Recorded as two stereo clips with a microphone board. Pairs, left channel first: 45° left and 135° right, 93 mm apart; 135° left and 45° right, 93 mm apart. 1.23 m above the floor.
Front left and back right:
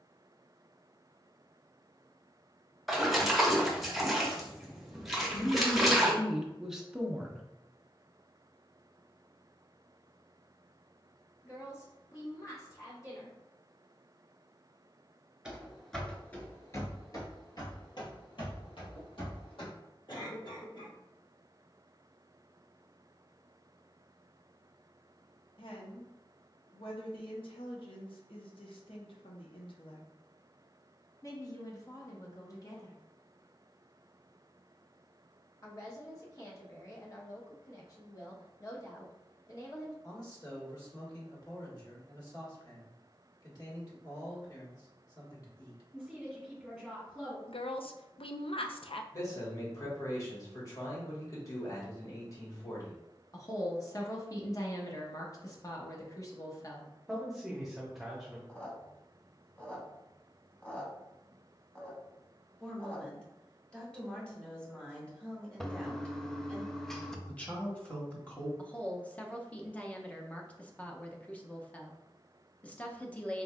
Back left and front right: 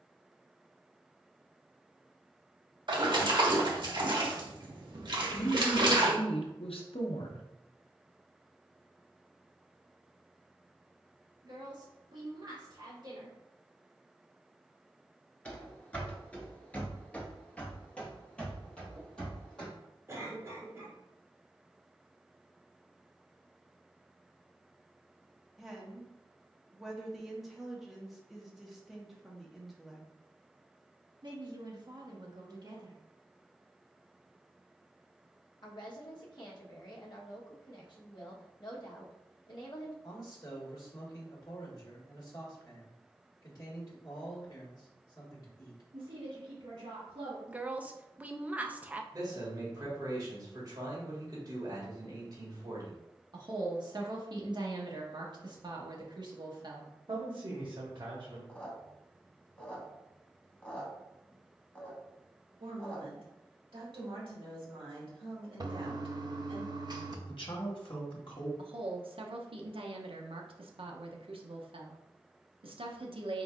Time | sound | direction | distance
2.9 | a splash | 45° right | 1.0 m
5.3 | a woman speaking | 140° left | 0.8 m
11.4 | a woman speaking | 5° right | 2 m
15.4 | running footsteps | 165° left | 1.2 m
20.1 | a cough | 15° left | 1.5 m
25.6 | a woman speaking | 45° left | 1.0 m
31.2 | a woman speaking | 5° right | 1.0 m
35.6 | a woman speaking | 95° left | 1.1 m
40.0 | a man speaking | 90° left | 1.7 m
45.9 | a woman speaking | 40° right | 2.0 m
47.5 | a woman speaking | 30° left | 0.5 m
49.1 | a man speaking | straight ahead | 1.9 m
53.3 | a woman speaking | 5° right | 1.1 m
57.1 | a man speaking | 50° right | 0.9 m
58.5 | a squeak | 85° left | 1.1 m
62.6 | a woman speaking | 35° right | 1.7 m
65.6 | a toilet flushing | 40° right | 0.6 m
67.2 | a man speaking | 115° left | 1.3 m
68.6 | a woman speaking | 30° right | 0.6 m